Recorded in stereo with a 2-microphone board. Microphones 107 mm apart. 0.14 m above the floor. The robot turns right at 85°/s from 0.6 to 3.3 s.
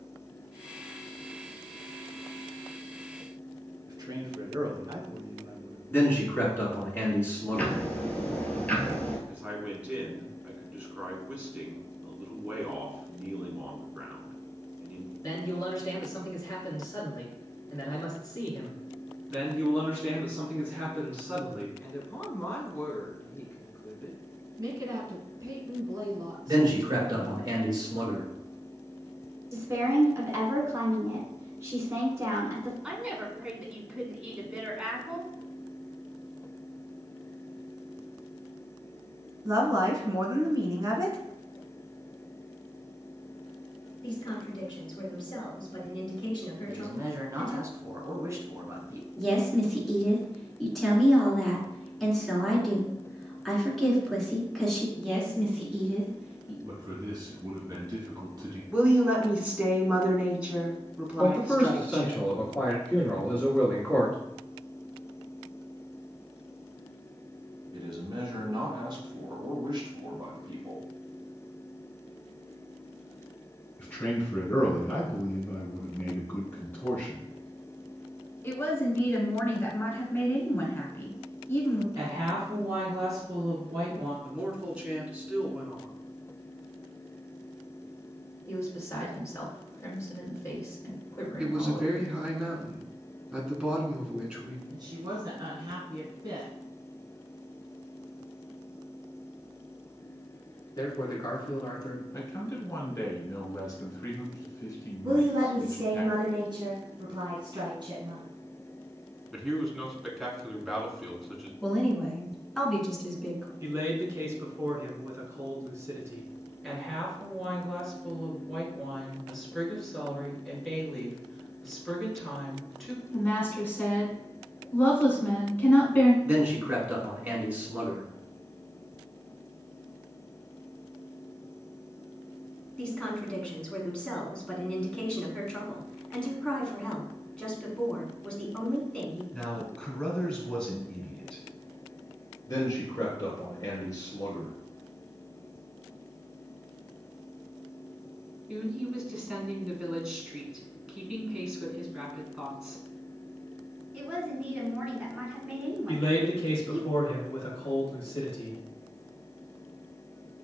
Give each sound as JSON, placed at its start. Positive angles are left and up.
{"t": 3.9, "sound": "a man speaking", "side_deg": -35, "distance_m": 1.4}
{"t": 5.9, "sound": "a man speaking", "side_deg": 25, "distance_m": 1.9}
{"t": 7.5, "sound": "ticking", "side_deg": 15, "distance_m": 1.2}
{"t": 9.3, "sound": "a man speaking", "side_deg": -15, "distance_m": 1.3}
{"t": 15.2, "sound": "a man speaking", "side_deg": 40, "distance_m": 1.8}
{"t": 19.3, "sound": "a man speaking", "side_deg": -15, "distance_m": 1.3}
{"t": 21.8, "sound": "a woman speaking", "side_deg": 25, "distance_m": 1.4}
{"t": 24.6, "sound": "a woman speaking", "side_deg": -35, "distance_m": 1.7}
{"t": 26.5, "sound": "a man speaking", "side_deg": -35, "distance_m": 2.5}
{"t": 29.5, "sound": "a woman speaking", "side_deg": -25, "distance_m": 1.5}
{"t": 32.8, "sound": "a woman speaking", "side_deg": -5, "distance_m": 1.1}
{"t": 39.5, "sound": "a woman speaking", "side_deg": -35, "distance_m": 1.4}
{"t": 44.0, "sound": "a woman speaking", "side_deg": 50, "distance_m": 2.5}
{"t": 46.7, "sound": "a man speaking", "side_deg": -30, "distance_m": 1.2}
{"t": 49.2, "sound": "a woman speaking", "side_deg": 0, "distance_m": 2.0}
{"t": 55.0, "sound": "a woman speaking", "side_deg": -10, "distance_m": 1.5}
{"t": 56.6, "sound": "a man speaking", "side_deg": -40, "distance_m": 1.8}
{"t": 58.7, "sound": "a woman speaking", "side_deg": -10, "distance_m": 1.3}
{"t": 61.2, "sound": "a man speaking", "side_deg": 10, "distance_m": 2.0}
{"t": 67.7, "sound": "a man speaking", "side_deg": -45, "distance_m": 2.0}
{"t": 73.8, "sound": "a man speaking", "side_deg": 20, "distance_m": 1.3}
{"t": 78.4, "sound": "a woman speaking", "side_deg": 25, "distance_m": 1.2}
{"t": 82.0, "sound": "a woman speaking", "side_deg": -30, "distance_m": 1.6}
{"t": 84.2, "sound": "a man speaking", "side_deg": -10, "distance_m": 1.2}
{"t": 88.5, "sound": "a woman speaking", "side_deg": 30, "distance_m": 2.0}
{"t": 91.4, "sound": "a man speaking", "side_deg": -5, "distance_m": 1.3}
{"t": 94.7, "sound": "a woman speaking", "side_deg": -40, "distance_m": 1.5}
{"t": 100.8, "sound": "a man speaking", "side_deg": 45, "distance_m": 1.4}
{"t": 102.1, "sound": "a man speaking", "side_deg": 35, "distance_m": 1.3}
{"t": 105.0, "sound": "a woman speaking", "side_deg": -45, "distance_m": 1.5}
{"t": 109.3, "sound": "a man speaking", "side_deg": 0, "distance_m": 1.1}
{"t": 111.6, "sound": "a woman speaking", "side_deg": 5, "distance_m": 1.5}
{"t": 113.6, "sound": "a man speaking", "side_deg": -25, "distance_m": 1.2}
{"t": 116.6, "sound": "a woman speaking", "side_deg": 0, "distance_m": 1.9}
{"t": 123.1, "sound": "a woman speaking", "side_deg": 20, "distance_m": 1.1}
{"t": 126.2, "sound": "a man speaking", "side_deg": -15, "distance_m": 1.3}
{"t": 132.8, "sound": "a woman speaking", "side_deg": 10, "distance_m": 1.2}
{"t": 139.3, "sound": "a man speaking", "side_deg": 10, "distance_m": 1.2}
{"t": 142.5, "sound": "a man speaking", "side_deg": 35, "distance_m": 1.8}
{"t": 148.5, "sound": "a woman speaking", "side_deg": -5, "distance_m": 1.3}
{"t": 153.9, "sound": "a woman speaking", "side_deg": -10, "distance_m": 1.5}
{"t": 155.9, "sound": "a man speaking", "side_deg": 55, "distance_m": 2.0}